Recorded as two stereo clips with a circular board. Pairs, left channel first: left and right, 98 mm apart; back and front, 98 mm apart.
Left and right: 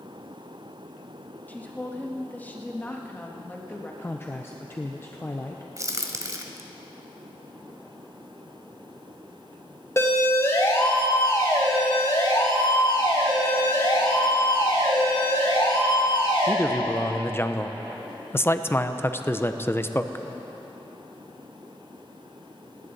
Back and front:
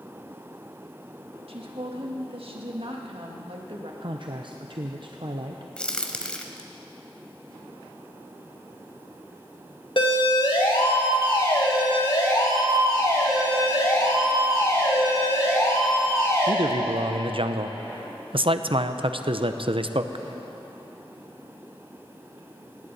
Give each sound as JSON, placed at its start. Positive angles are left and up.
{"t": 1.5, "sound": "a woman speaking", "azimuth_deg": 20, "distance_m": 1.8}
{"t": 4.0, "sound": "a man speaking", "azimuth_deg": 25, "distance_m": 0.8}
{"t": 5.8, "sound": "a crack", "azimuth_deg": -110, "distance_m": 1.3}
{"t": 10.0, "sound": "a siren", "azimuth_deg": 150, "distance_m": 2.5}
{"t": 16.5, "sound": "a man speaking", "azimuth_deg": 25, "distance_m": 0.7}